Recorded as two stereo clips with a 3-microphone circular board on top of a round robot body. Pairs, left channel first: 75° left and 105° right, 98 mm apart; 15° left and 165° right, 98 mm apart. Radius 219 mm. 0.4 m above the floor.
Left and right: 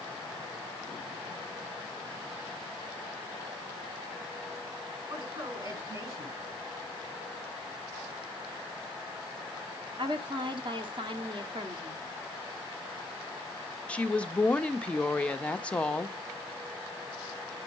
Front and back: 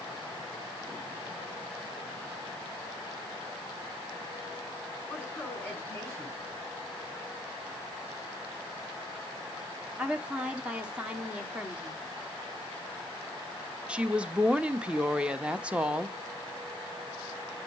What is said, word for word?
What's co-education? I replied by assigning the affirmative. She was born in Peoria, that's all.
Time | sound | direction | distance
5.1 | a woman speaking | 60° right | 6.5 m
10.0 | a woman speaking | 90° right | 2 m
13.9 | a woman speaking | 135° left | 1.1 m